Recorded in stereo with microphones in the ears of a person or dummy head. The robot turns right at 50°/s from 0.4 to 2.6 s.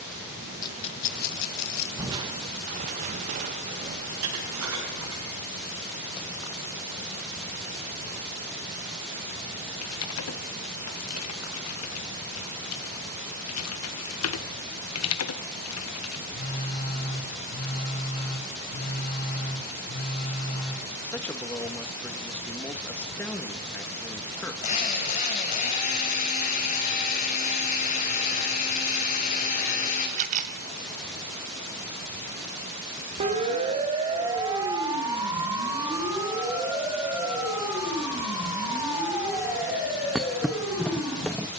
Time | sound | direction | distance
0.6 | a rattle | 20° left (ahead or behind) | 0.9 m
2.0 | crushing | 160° right | 0.8 m
4.1 | dishes clattering | 85° right | 7.5 m
9.8 | typing on a keyboard | 80° left | 1.3 m
16.3 | a phone buzzing | 45° left (ahead or behind) | 6.5 m
21.0 | a man speaking | 10° left (ahead or behind) | 2.5 m
24.6 | a drill | 40° left (ahead or behind) | 7.5 m
30.2 | a camera shutter | 45° right (ahead or behind) | 2 m
33.2 | a siren | 35° right (ahead or behind) | 2 m
40.1 | a thud | centre (ahead or behind) | 0.8 m